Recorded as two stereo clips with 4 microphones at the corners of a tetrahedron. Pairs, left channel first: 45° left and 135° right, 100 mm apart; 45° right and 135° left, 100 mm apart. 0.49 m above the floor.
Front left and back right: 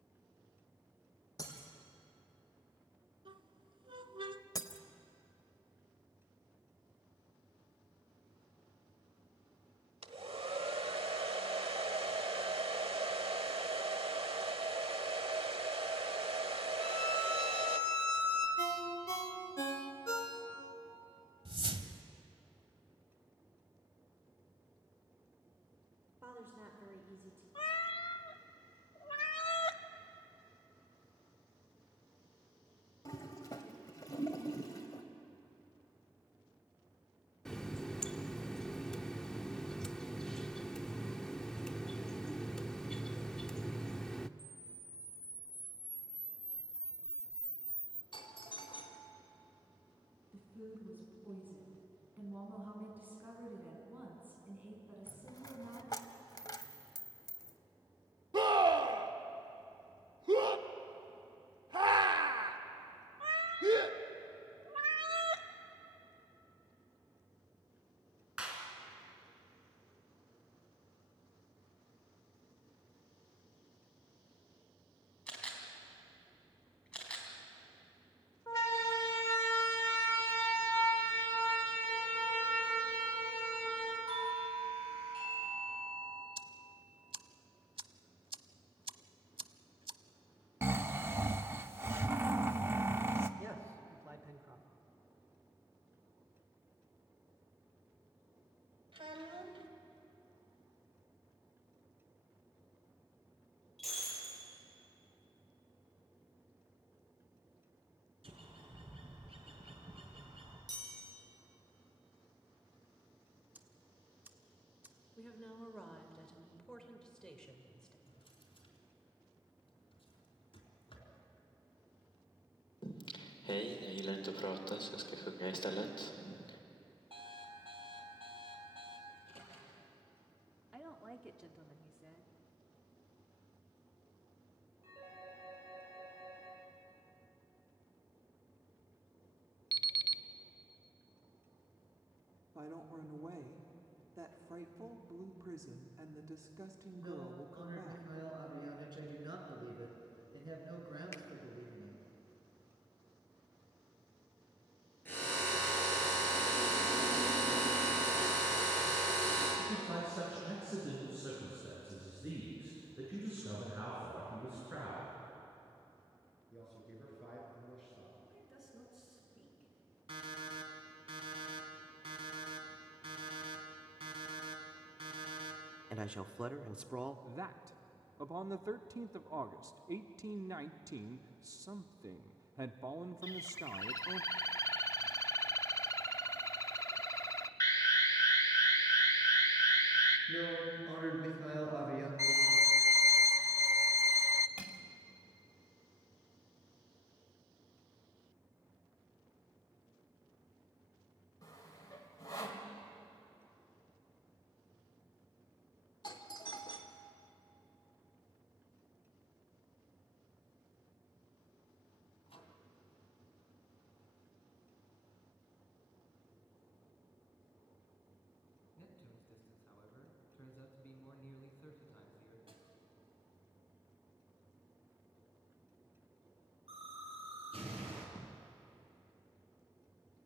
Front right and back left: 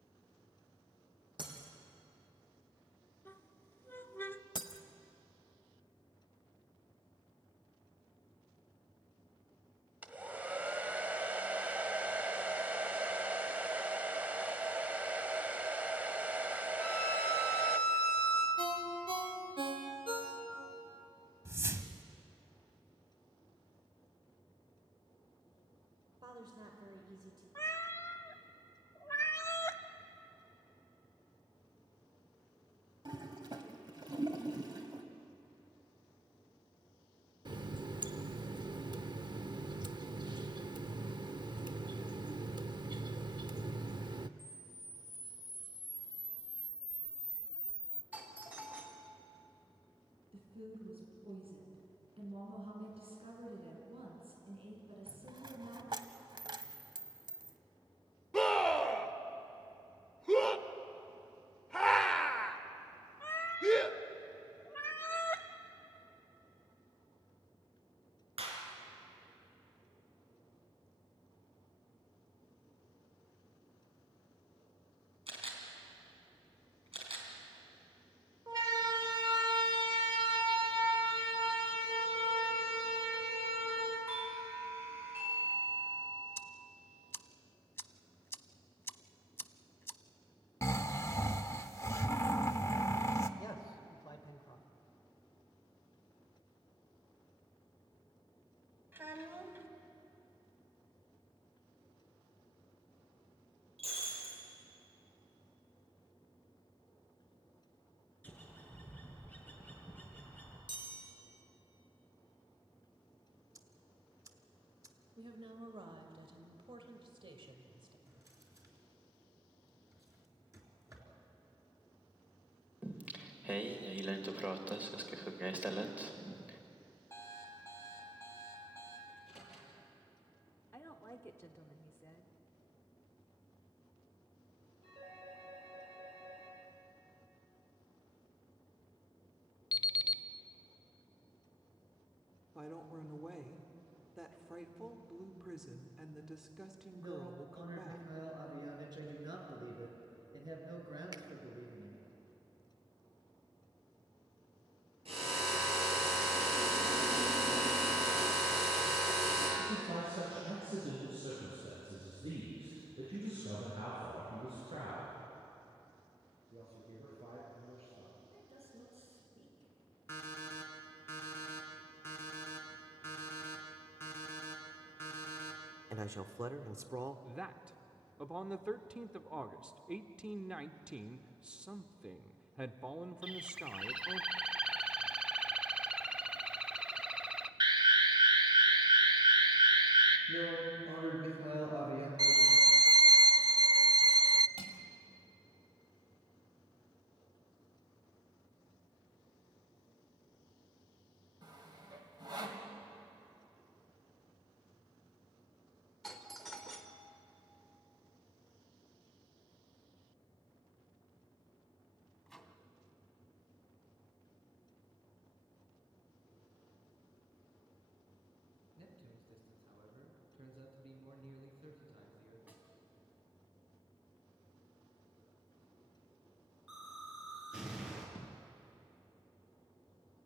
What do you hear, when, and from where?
1.4 s breaking glass: 95° left, 4.5 m
3.2 s a squeak: 115° right, 0.9 m
4.5 s breaking glass: 5° right, 1.2 m
10.0 s a hair dryer: 150° right, 1.1 m
16.8 s a violin: 120° right, 3.5 m
18.6 s a ringtone: 105° left, 3 m
21.4 s a whoosh: 160° right, 1.2 m
26.2 s a woman speaking: 160° left, 1.9 m
27.6 s a cat meowing: 15° left, 0.7 m
33.0 s a toilet flushing: 95° left, 2 m
37.5 s a running tap: 125° left, 0.7 m
44.4 s a camera shutter: 115° right, 1.6 m
48.1 s a doorbell: 65° left, 3 m
50.3 s a woman speaking: 155° left, 5 m
55.1 s a dropped coin: 95° left, 1.0 m
58.3 s a scream: 125° right, 1.2 m
63.2 s a cat meowing: 110° right, 1.1 m
68.4 s a clap: 145° left, 4 m
75.3 s a camera shutter: 125° left, 4 m
78.5 s a siren: 90° left, 2.5 m; by 84.0 s 120° left, 6.5 m
84.1 s a doorbell: 155° right, 6.5 m
86.4 s ticking: 110° right, 0.6 m
90.6 s snoring: 80° right, 0.9 m
93.4 s a man speaking: 85° right, 2 m
98.9 s a child speaking: 160° right, 2.5 m
103.8 s breaking glass: 135° left, 9 m
108.2 s a bird: 120° right, 5 m
110.7 s a chime: 175° left, 8 m
113.5 s ticking: 165° left, 1.3 m
115.2 s a woman speaking: 125° left, 2 m
118.1 s a drawer: 75° left, 3.5 m
122.8 s singing: 65° left, 2.0 m
127.1 s an alarm clock: 110° right, 5.5 m
129.1 s a microwave: 145° right, 7.5 m
130.7 s a woman speaking: 65° right, 1.3 m
134.8 s a phone ringing: 160° left, 8 m
139.7 s an alarm clock: 90° right, 0.6 m
142.6 s a woman speaking: 145° right, 1.4 m
147.0 s a man speaking: straight behind, 5.5 m
151.1 s a finger snap: 100° left, 0.8 m
155.1 s a drill: 115° left, 9.5 m
159.6 s a man speaking: 155° left, 6 m
166.5 s a man speaking: 130° left, 7.5 m
168.2 s a woman speaking: 140° left, 7 m
170.1 s an alarm clock: 110° right, 3 m
175.9 s a man speaking: 155° left, 0.9 m
177.2 s a man speaking: 155° right, 0.8 m
183.2 s a bird: 65° left, 0.6 m
187.6 s an alarm: 100° left, 1.7 m
190.3 s a man speaking: 135° left, 7 m
192.2 s a violin: 165° left, 0.6 m
194.6 s crushing: 60° right, 2.5 m
201.4 s sawing: 95° left, 2.5 m
206.0 s a doorbell: 40° left, 1.7 m
212.3 s a microwave: 45° left, 2.5 m
218.8 s a man speaking: 115° left, 4.5 m
222.5 s a snare drum: 150° right, 3.5 m
226.7 s an explosion: 145° right, 5.5 m
228.2 s an explosion: 15° right, 0.9 m